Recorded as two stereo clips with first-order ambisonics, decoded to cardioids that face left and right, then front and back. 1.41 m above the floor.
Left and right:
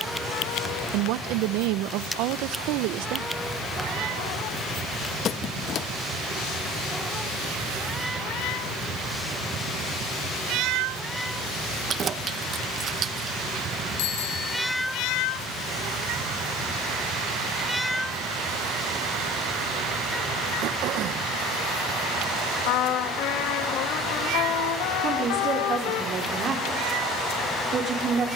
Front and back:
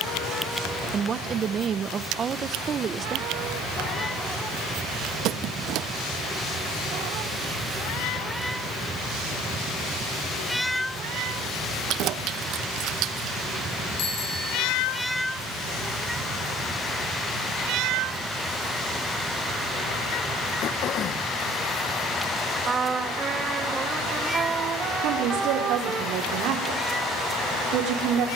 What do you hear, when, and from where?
0.9 s a woman speaking: 115° right, 0.9 m
5.2 s a squeak: 145° left, 1.2 m
11.9 s keys jangling: 150° right, 0.8 m
14.0 s a bicycle bell: 60° left, 10 m
20.6 s throat clearing: 55° right, 1.6 m
22.6 s a trumpet: 115° left, 3 m
25.0 s a woman speaking: 145° right, 4.5 m